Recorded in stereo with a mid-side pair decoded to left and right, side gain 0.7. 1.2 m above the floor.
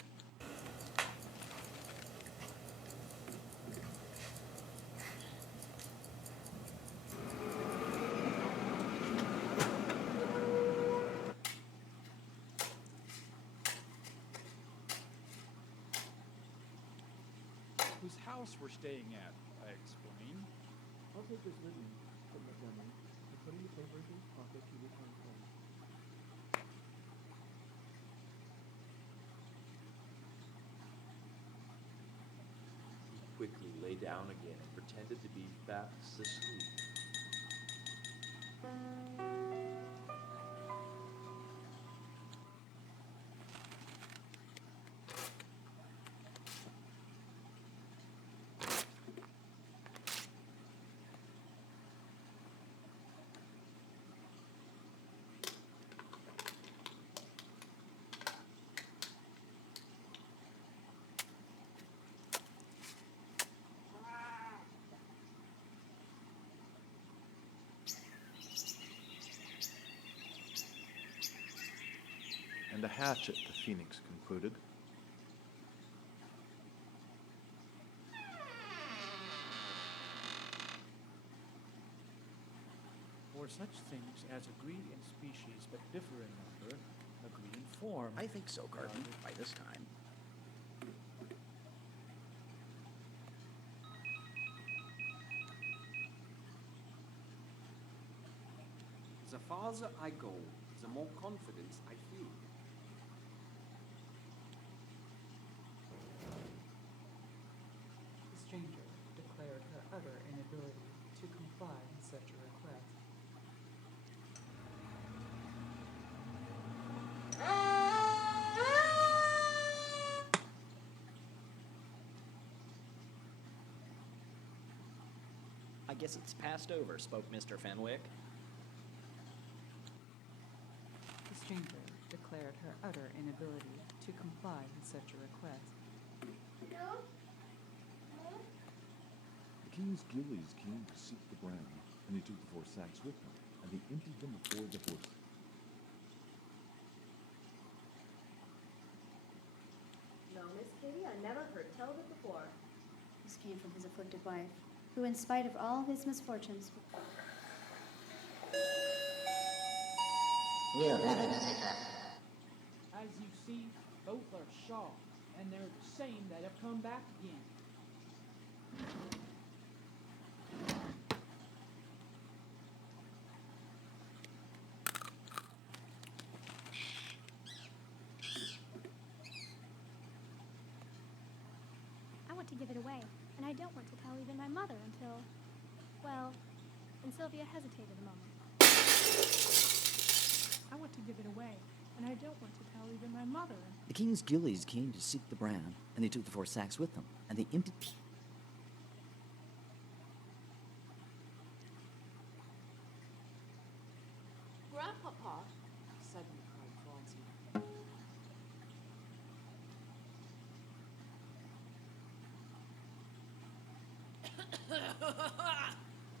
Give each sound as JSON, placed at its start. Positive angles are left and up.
{"t": 0.4, "sound": "ticking", "azimuth_deg": -30, "distance_m": 3.5}
{"t": 7.1, "sound": "a bell", "azimuth_deg": 40, "distance_m": 0.8}
{"t": 11.4, "sound": "breathing", "azimuth_deg": 70, "distance_m": 7.0}
{"t": 18.0, "sound": "a man speaking", "azimuth_deg": 5, "distance_m": 1.0}
{"t": 21.1, "sound": "a man speaking", "azimuth_deg": -65, "distance_m": 1.5}
{"t": 26.5, "sound": "a clap", "azimuth_deg": 70, "distance_m": 0.7}
{"t": 33.1, "sound": "a man speaking", "azimuth_deg": -40, "distance_m": 2.5}
{"t": 36.2, "sound": "tapping", "azimuth_deg": 65, "distance_m": 7.0}
{"t": 38.6, "sound": "a piano", "azimuth_deg": -35, "distance_m": 1.6}
{"t": 45.1, "sound": "tearing paper", "azimuth_deg": 40, "distance_m": 4.5}
{"t": 48.6, "sound": "tearing paper", "azimuth_deg": -25, "distance_m": 0.9}
{"t": 55.4, "sound": "crumpling", "azimuth_deg": 35, "distance_m": 3.0}
{"t": 61.2, "sound": "breathing", "azimuth_deg": 5, "distance_m": 0.6}
{"t": 63.9, "sound": "a cat meowing", "azimuth_deg": 0, "distance_m": 3.5}
{"t": 67.9, "sound": "a bird", "azimuth_deg": 50, "distance_m": 0.7}
{"t": 72.7, "sound": "a man speaking", "azimuth_deg": 45, "distance_m": 1.1}
{"t": 78.1, "sound": "a squeak", "azimuth_deg": -35, "distance_m": 6.5}
{"t": 83.3, "sound": "a man speaking", "azimuth_deg": 5, "distance_m": 1.8}
{"t": 88.2, "sound": "a man speaking", "azimuth_deg": 0, "distance_m": 1.2}
{"t": 93.8, "sound": "a ringtone", "azimuth_deg": -35, "distance_m": 3.0}
{"t": 99.2, "sound": "a man speaking", "azimuth_deg": -25, "distance_m": 2.5}
{"t": 105.9, "sound": "a cupboard door", "azimuth_deg": -10, "distance_m": 1.0}
{"t": 108.3, "sound": "a woman speaking", "azimuth_deg": -20, "distance_m": 5.0}
{"t": 114.3, "sound": "a siren", "azimuth_deg": 30, "distance_m": 4.0}
{"t": 120.3, "sound": "chopping", "azimuth_deg": -25, "distance_m": 0.9}
{"t": 125.9, "sound": "a man speaking", "azimuth_deg": -70, "distance_m": 1.2}
{"t": 131.3, "sound": "a woman speaking", "azimuth_deg": 55, "distance_m": 1.3}
{"t": 136.6, "sound": "a child speaking", "azimuth_deg": -45, "distance_m": 1.2}
{"t": 139.6, "sound": "a man speaking", "azimuth_deg": 0, "distance_m": 0.8}
{"t": 144.4, "sound": "a crack", "azimuth_deg": 60, "distance_m": 1.6}
{"t": 150.3, "sound": "a woman speaking", "azimuth_deg": 60, "distance_m": 4.0}
{"t": 153.2, "sound": "a woman speaking", "azimuth_deg": 30, "distance_m": 3.0}
{"t": 156.9, "sound": "a running tap", "azimuth_deg": 70, "distance_m": 2.0}
{"t": 158.5, "sound": "a doorbell", "azimuth_deg": -20, "distance_m": 2.0}
{"t": 162.9, "sound": "a woman speaking", "azimuth_deg": -25, "distance_m": 1.8}
{"t": 168.7, "sound": "a drawer", "azimuth_deg": -20, "distance_m": 0.9}
{"t": 174.9, "sound": "chewing", "azimuth_deg": 20, "distance_m": 0.7}
{"t": 176.7, "sound": "a bird", "azimuth_deg": 5, "distance_m": 4.5}
{"t": 182.3, "sound": "a woman speaking", "azimuth_deg": 15, "distance_m": 1.1}
{"t": 188.6, "sound": "breaking glass", "azimuth_deg": -65, "distance_m": 2.0}
{"t": 190.7, "sound": "a woman speaking", "azimuth_deg": -10, "distance_m": 2.0}
{"t": 193.9, "sound": "a man speaking", "azimuth_deg": -10, "distance_m": 0.6}
{"t": 197.8, "sound": "a clunk", "azimuth_deg": -40, "distance_m": 2.5}
{"t": 204.7, "sound": "a woman speaking", "azimuth_deg": -20, "distance_m": 3.5}
{"t": 207.6, "sound": "a guitar", "azimuth_deg": 15, "distance_m": 1.4}
{"t": 214.2, "sound": "a cough", "azimuth_deg": -70, "distance_m": 1.9}